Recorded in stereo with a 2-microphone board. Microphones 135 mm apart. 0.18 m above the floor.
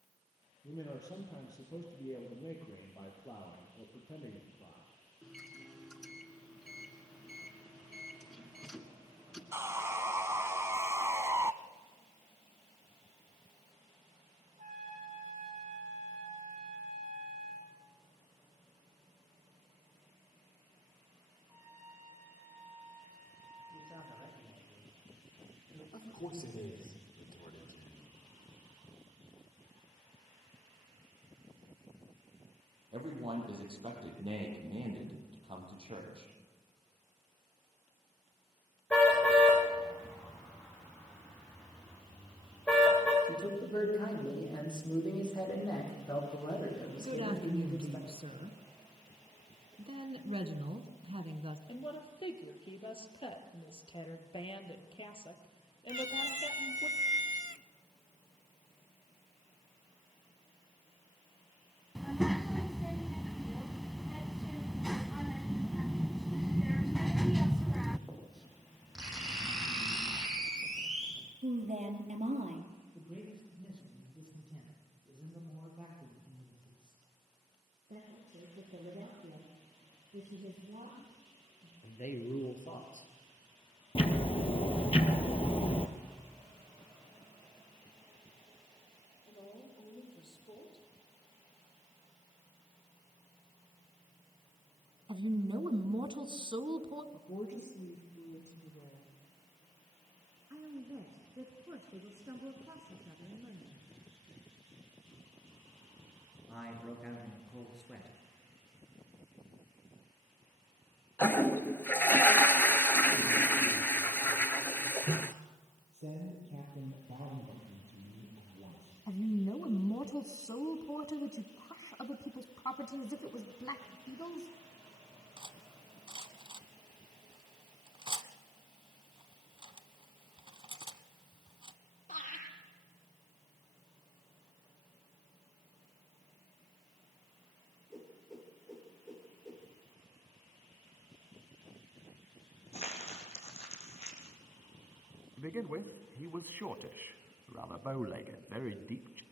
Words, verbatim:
Women are sometimes supposed to be able to make rain by plowing or pretending to plow. Of course it is, retorted Jenny. Everyone is expected, nay, commanded, to come to church. He took the bird kindly, and smoothing his head and neck, felt the letter that was given. Good afternoon, dear sir. Then Reginald, having thus... And what a figure he does cut in this tattered band and cassock, and without a hat and whip... Who then am I? The greatest mission of discontent is in the more backward communities. That's it for Philadelphia. This is his what? And they rule thoughts. And all only for sport? Have you no immortal soul, poor gorgeously fluid to the world? I only bet that of course they will stumble across each other in London. I broke out in a cold sweat. Send Captain Bolingbroke to me at once. Have you no immortal soul, Porter, that you crush other people's property as if it was black beetles? To begin with, he was shortish, rather bow-legged, very deep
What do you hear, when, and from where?
0.6 s a man speaking: 25° left (ahead or behind), 3.5 m
5.2 s a microwave: 5° left (ahead or behind), 2 m
9.5 s sawing: 20° right (ahead or behind), 1.0 m
14.6 s a trumpet: 70° right (ahead or behind), 8 m
21.5 s a trumpet: 15° right (ahead or behind), 6.5 m
23.7 s a man speaking: 10° right (ahead or behind), 8.5 m
25.9 s a man speaking: 75° left (ahead or behind), 7 m
32.9 s a man speaking: 40° right (ahead or behind), 6 m
38.9 s a car horn: 10° left (ahead or behind), 8 m
43.2 s a man speaking: 35° left (ahead or behind), 9 m
47.0 s a woman speaking: 50° right (ahead or behind), 1.7 m
51.7 s a woman speaking: 40° left (ahead or behind), 3 m
55.9 s a cat meowing: 75° left (ahead or behind), 0.6 m
62.0 s a child speaking: centre (ahead or behind), 0.7 m
68.1 s writing: 5° right (ahead or behind), 6.5 m
71.4 s a woman speaking: 70° right (ahead or behind), 3.5 m
72.9 s a man speaking: 10° right (ahead or behind), 6 m
77.9 s a woman speaking: 65° right (ahead or behind), 6 m
81.8 s a man speaking: 70° left (ahead or behind), 3.5 m
84.0 s ticking: 45° left (ahead or behind), 1.7 m
89.2 s a woman speaking: 40° left (ahead or behind), 7 m
95.1 s a woman speaking: 40° right (ahead or behind), 1.5 m
97.1 s a woman speaking: 65° left (ahead or behind), 4 m
100.5 s a woman speaking: 20° right (ahead or behind), 2 m
106.5 s a man speaking: 5° left (ahead or behind), 3.5 m
111.2 s a toilet flushing: 15° left (ahead or behind), 1.0 m
115.9 s a man speaking: 60° right (ahead or behind), 5 m
119.1 s a woman speaking: 30° left (ahead or behind), 1.3 m
125.4 s cutlery clinking: 40° right (ahead or behind), 1.0 m
132.1 s laughter: 70° left (ahead or behind), 6 m
137.9 s a whoosh: centre (ahead or behind), 4 m
142.7 s crumpling: 50° left (ahead or behind), 3.5 m
145.4 s a man speaking: 15° right (ahead or behind), 1.1 m